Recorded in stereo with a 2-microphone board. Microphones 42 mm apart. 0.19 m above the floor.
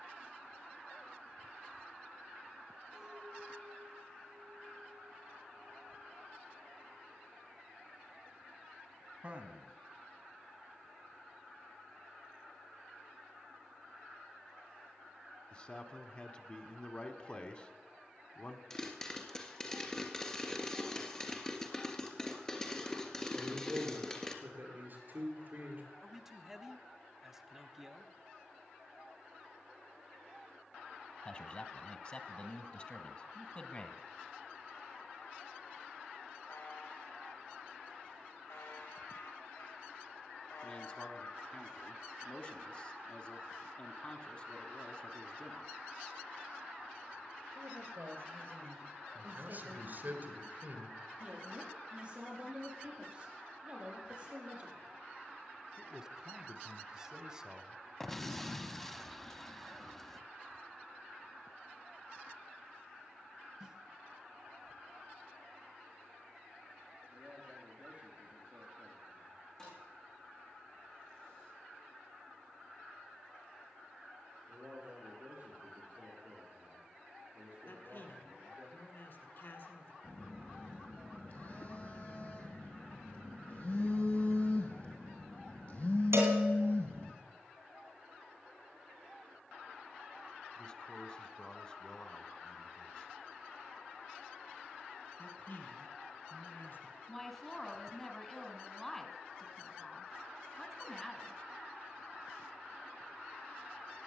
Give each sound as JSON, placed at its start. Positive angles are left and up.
{"t": 2.9, "sound": "a clink", "side_deg": -10, "distance_m": 4.5}
{"t": 9.2, "sound": "a man speaking", "side_deg": -35, "distance_m": 1.7}
{"t": 15.5, "sound": "a man speaking", "side_deg": 25, "distance_m": 1.3}
{"t": 18.7, "sound": "a pop", "side_deg": 15, "distance_m": 1.7}
{"t": 23.3, "sound": "a man speaking", "side_deg": -45, "distance_m": 4.5}
{"t": 26.0, "sound": "a man speaking", "side_deg": -10, "distance_m": 1.0}
{"t": 31.2, "sound": "a man speaking", "side_deg": 25, "distance_m": 1.3}
{"t": 36.5, "sound": "a buzzer", "side_deg": 80, "distance_m": 5.5}
{"t": 40.6, "sound": "a man speaking", "side_deg": 25, "distance_m": 1.5}
{"t": 47.5, "sound": "a woman speaking", "side_deg": -65, "distance_m": 3.5}
{"t": 49.1, "sound": "a man speaking", "side_deg": -45, "distance_m": 2.0}
{"t": 51.2, "sound": "a woman speaking", "side_deg": -25, "distance_m": 5.5}
{"t": 55.8, "sound": "a man speaking", "side_deg": -20, "distance_m": 1.0}
{"t": 58.0, "sound": "an explosion", "side_deg": 5, "distance_m": 0.7}
{"t": 63.6, "sound": "a snare drum", "side_deg": -20, "distance_m": 1.5}
{"t": 67.1, "sound": "a man speaking", "side_deg": -30, "distance_m": 4.5}
{"t": 69.6, "sound": "a thud", "side_deg": 15, "distance_m": 8.0}
{"t": 74.5, "sound": "a man speaking", "side_deg": -45, "distance_m": 7.5}
{"t": 77.7, "sound": "a man speaking", "side_deg": 55, "distance_m": 1.8}
{"t": 80.0, "sound": "a phone buzzing", "side_deg": 40, "distance_m": 2.0}
{"t": 86.1, "sound": "a cowbell", "side_deg": -75, "distance_m": 3.0}
{"t": 90.6, "sound": "a man speaking", "side_deg": 20, "distance_m": 1.0}
{"t": 95.2, "sound": "a man speaking", "side_deg": 55, "distance_m": 2.0}
{"t": 97.1, "sound": "a woman speaking", "side_deg": 10, "distance_m": 1.5}